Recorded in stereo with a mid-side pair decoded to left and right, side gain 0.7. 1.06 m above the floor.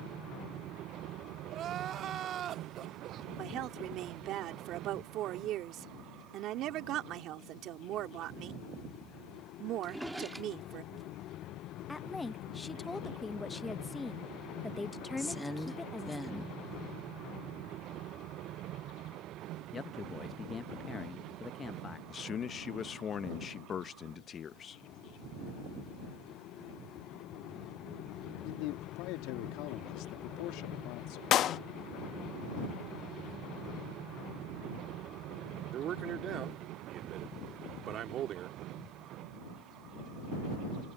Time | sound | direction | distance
1.5 | crying | 45° right | ?
3.4 | a woman speaking | 55° right | ?
9.8 | a drawer | 5° right | ?
11.9 | a woman speaking | 15° left | ?
15.2 | a woman speaking | 10° left | ?
19.7 | a man speaking | 25° left | ?
22.1 | a man speaking | 35° left | ?
28.4 | a man speaking | 70° left | ?
31.3 | a clap | 50° left | ?
35.7 | a man speaking | 45° right | ?